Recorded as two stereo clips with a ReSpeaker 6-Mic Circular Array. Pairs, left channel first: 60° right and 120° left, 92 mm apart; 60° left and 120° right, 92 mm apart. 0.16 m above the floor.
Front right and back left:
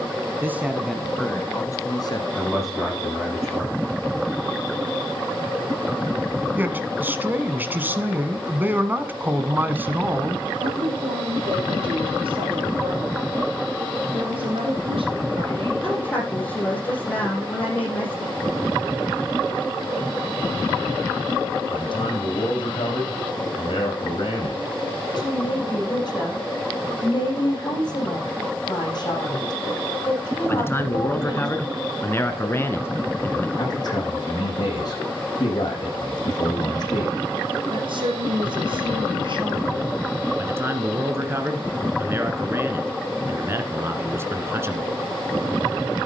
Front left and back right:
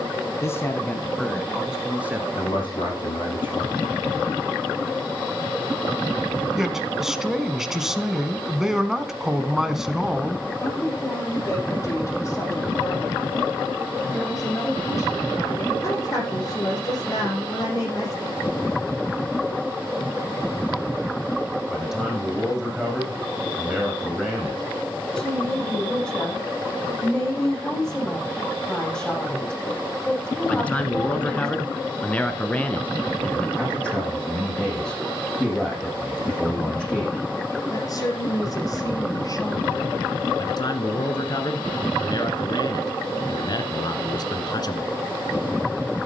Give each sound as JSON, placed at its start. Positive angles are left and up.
{"t": 0.4, "sound": "a man speaking", "azimuth_deg": 80, "distance_m": 1.2}
{"t": 2.4, "sound": "a man speaking", "azimuth_deg": 25, "distance_m": 8.5}
{"t": 6.6, "sound": "a man speaking", "azimuth_deg": 160, "distance_m": 1.2}
{"t": 10.6, "sound": "a woman speaking", "azimuth_deg": 115, "distance_m": 5.5}
{"t": 15.8, "sound": "a woman speaking", "azimuth_deg": 10, "distance_m": 7.5}
{"t": 21.7, "sound": "a man speaking", "azimuth_deg": -35, "distance_m": 5.5}
{"t": 25.2, "sound": "a woman speaking", "azimuth_deg": -20, "distance_m": 8.5}
{"t": 30.5, "sound": "a man speaking", "azimuth_deg": -10, "distance_m": 1.3}
{"t": 33.6, "sound": "a man speaking", "azimuth_deg": -20, "distance_m": 6.5}
{"t": 37.7, "sound": "a woman speaking", "azimuth_deg": 105, "distance_m": 3.5}
{"t": 40.4, "sound": "a man speaking", "azimuth_deg": 70, "distance_m": 1.7}